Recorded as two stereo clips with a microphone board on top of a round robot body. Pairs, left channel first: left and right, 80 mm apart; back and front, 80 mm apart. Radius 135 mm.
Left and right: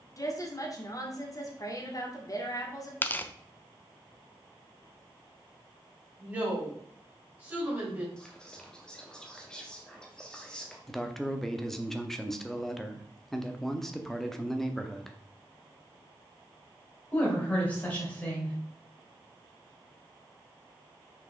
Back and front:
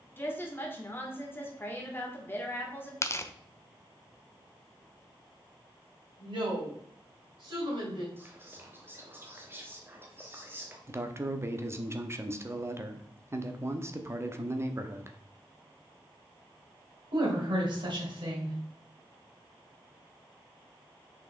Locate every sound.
0.2 s a woman speaking: 120° left, 2 m
3.0 s tearing paper: 145° left, 0.7 m
6.2 s a woman speaking: 20° right, 4 m
8.2 s whispering: 20° left, 1.2 m
10.9 s a man speaking: 5° left, 1.0 m
17.1 s a woman speaking: 20° left, 3.5 m